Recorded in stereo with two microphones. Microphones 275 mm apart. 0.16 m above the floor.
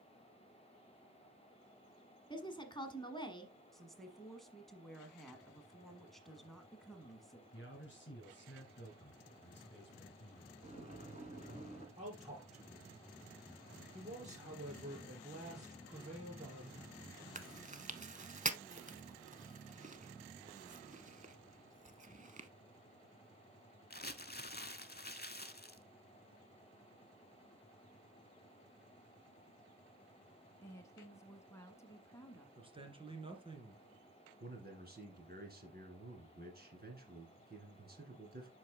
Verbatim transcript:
Business had called him away. Since they forced me to wear a hat of a form which does not become me, said the outer seal snapped open. His face went blue. I'll talk to you. He was, however, at last prevailed on. They had things worthwhile to be proud of. Substantially nothing. One of them received a very severe wound, which eventually gave him considerable difficulty.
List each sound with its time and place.
2.3 s a woman speaking: 15° left (ahead or behind), 1.2 m
3.7 s a woman speaking: centre (ahead or behind), 1.3 m
7.5 s a man speaking: 45° left (ahead or behind), 1.9 m
10.6 s boiling: 25° right (ahead or behind), 1.6 m
12.0 s a man speaking: 25° right (ahead or behind), 4.5 m
17.4 s chewing: 30° right (ahead or behind), 0.6 m
23.9 s crumpling: 35° left (ahead or behind), 0.7 m
30.6 s a woman speaking: 10° left (ahead or behind), 1.4 m
32.6 s a man speaking: 20° right (ahead or behind), 1.8 m
34.4 s a man speaking: 35° right (ahead or behind), 1.9 m